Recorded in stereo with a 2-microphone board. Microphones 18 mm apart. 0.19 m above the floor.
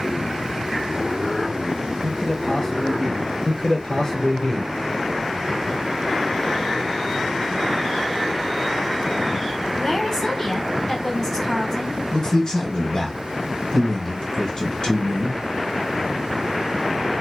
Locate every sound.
2.0 s a man speaking: 30° left (ahead or behind), 1.2 m
3.5 s a man speaking: 40° left (ahead or behind), 2.5 m
9.7 s a woman speaking: 25° left (ahead or behind), 1.8 m
12.1 s a man speaking: 35° left (ahead or behind), 2 m